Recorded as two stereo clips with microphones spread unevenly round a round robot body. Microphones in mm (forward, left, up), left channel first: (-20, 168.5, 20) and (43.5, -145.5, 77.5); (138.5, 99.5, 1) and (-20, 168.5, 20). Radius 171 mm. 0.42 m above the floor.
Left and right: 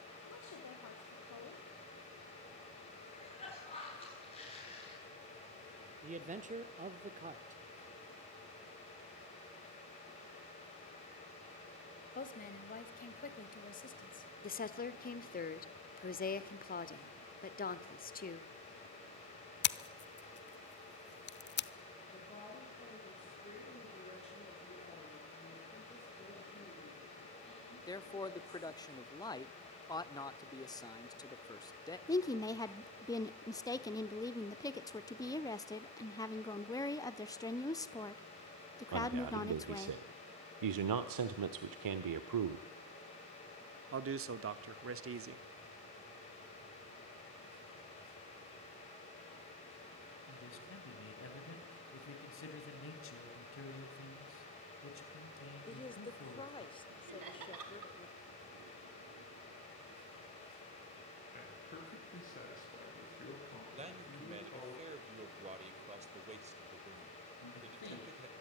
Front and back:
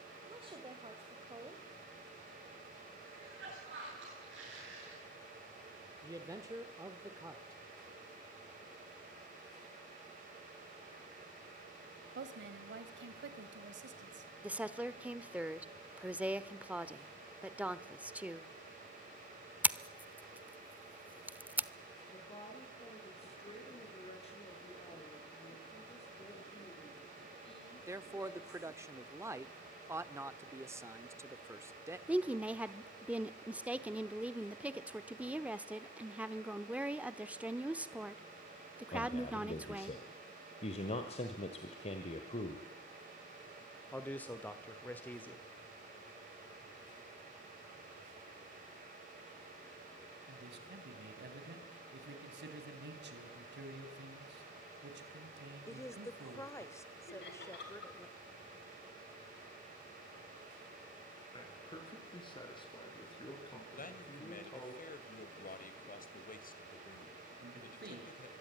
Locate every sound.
0.2 s a woman speaking: 95° left, 2 m
3.0 s a cough: 175° left, 8 m
6.0 s a man speaking: 140° right, 1.0 m
12.2 s a woman speaking: 160° left, 1.9 m
14.4 s a woman speaking: 70° left, 1.2 m
19.6 s scissors: 70° left, 0.8 m
22.1 s a woman speaking: 30° left, 7.5 m
27.9 s a man speaking: 90° left, 0.8 m
32.1 s a woman speaking: 70° left, 0.8 m
38.9 s a man speaking: 70° right, 1.2 m
43.9 s a man speaking: 80° right, 1.1 m
50.3 s a man speaking: 145° left, 3.5 m
55.7 s a woman speaking: 40° left, 1.7 m
57.1 s laughter: 50° right, 4.5 m
61.3 s a man speaking: 40° left, 7 m
63.7 s a man speaking: 5° right, 2 m
67.4 s a man speaking: 130° left, 7.5 m